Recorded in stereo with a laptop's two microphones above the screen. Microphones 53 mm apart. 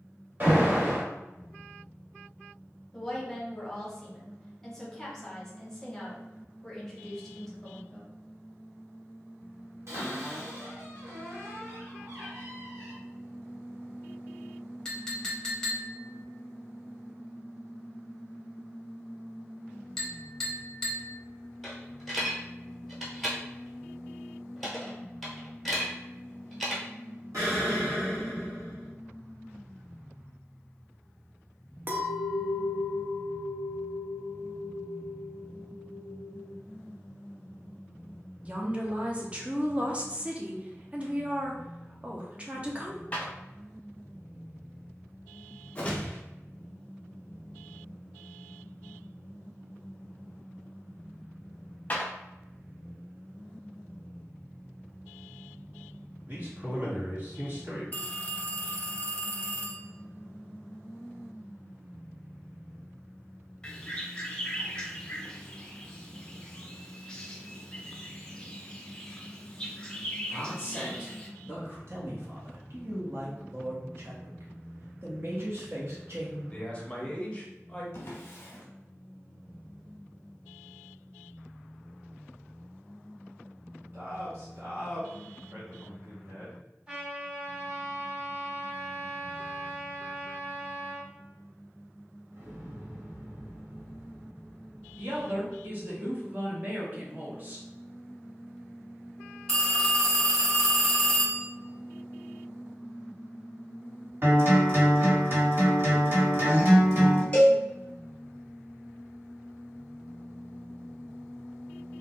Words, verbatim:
The white men were all seamen, and so capsize and sing out were introduced into the lingo. Yonder lies a true lost city, and we are, oh, try to come. These preliminaries seem straight. Tell me, Father, do you like Lord Chadwick? The Major's face changed. They ask my age? I... Stop, stop. Right on my good head. The other is the hoof of an American horse.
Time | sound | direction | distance
0.4 | an alarm | 40° right (ahead or behind) | 0.8 m
2.9 | a woman speaking | 10° left (ahead or behind) | 0.8 m
9.9 | a cupboard door | 60° right (ahead or behind) | 1.2 m
14.8 | a clink | 10° left (ahead or behind) | 1.0 m
21.6 | a dropped coin | 5° left (ahead or behind) | 1.0 m
27.3 | an explosion | 70° right (ahead or behind) | 1.1 m
31.9 | a clink | 40° right (ahead or behind) | 0.6 m
38.5 | a woman speaking | 25° right (ahead or behind) | 0.5 m
43.1 | a clap | 30° left (ahead or behind) | 0.8 m
45.8 | a whoosh | 25° left (ahead or behind) | 0.7 m
51.9 | a clap | 30° left (ahead or behind) | 0.7 m
56.3 | a man speaking | 35° right (ahead or behind) | 1.7 m
57.9 | a phone ringing | 35° left (ahead or behind) | 0.7 m
63.6 | a bird | 15° left (ahead or behind) | 0.5 m
70.3 | a man speaking | 35° right (ahead or behind) | 1.2 m
71.9 | a man speaking | 50° right (ahead or behind) | 0.9 m
76.5 | a man speaking | 25° left (ahead or behind) | 0.7 m
77.9 | a drawer | 50° left (ahead or behind) | 0.7 m
83.9 | a man speaking | 50° right (ahead or behind) | 0.6 m
86.9 | a trumpet | 15° right (ahead or behind) | 1.3 m
92.3 | an explosion | 55° right (ahead or behind) | 1.3 m
95.0 | a woman speaking | 35° right (ahead or behind) | 1.0 m
99.5 | a phone ringing | 10° left (ahead or behind) | 1.1 m
104.2 | a guitar | 45° right (ahead or behind) | 1.8 m
107.3 | a cowbell | 30° left (ahead or behind) | 0.8 m